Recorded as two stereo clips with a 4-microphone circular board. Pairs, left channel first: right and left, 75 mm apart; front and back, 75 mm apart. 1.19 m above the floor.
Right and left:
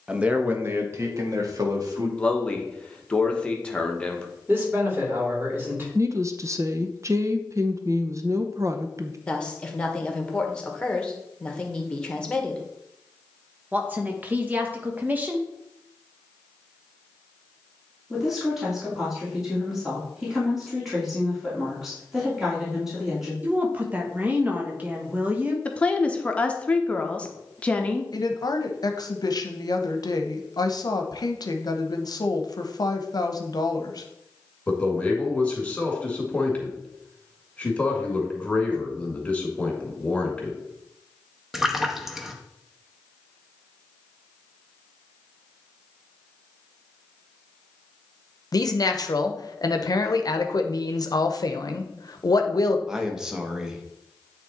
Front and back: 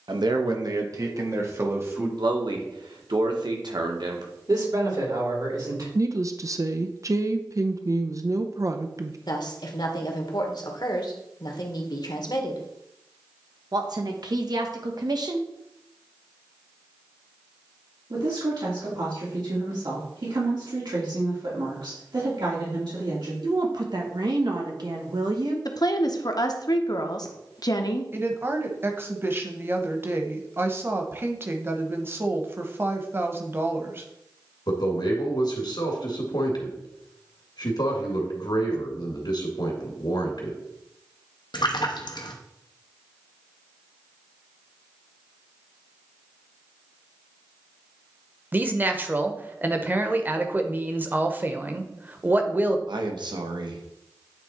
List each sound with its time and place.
0.1 s a man speaking: 165° left, 1.0 m; by 2.1 s 125° left, 2 m
2.2 s a man speaking: 165° right, 1.2 m
4.5 s a man speaking: 150° left, 3 m
6.0 s a woman speaking: 135° left, 0.5 m
9.3 s a woman speaking: 15° right, 1.4 m
13.7 s a woman speaking: 155° left, 1.2 m
18.1 s a woman speaking: 175° left, 2.5 m
23.4 s a woman speaking: 155° left, 1.3 m
25.6 s a woman speaking: 20° right, 0.9 m
28.1 s a woman speaking: 120° right, 1.0 m
34.7 s a man speaking: 15° right, 2 m
41.5 s a splash: 5° left, 0.9 m
48.5 s a man speaking: 115° right, 0.8 m
52.9 s a man speaking: 170° left, 1.2 m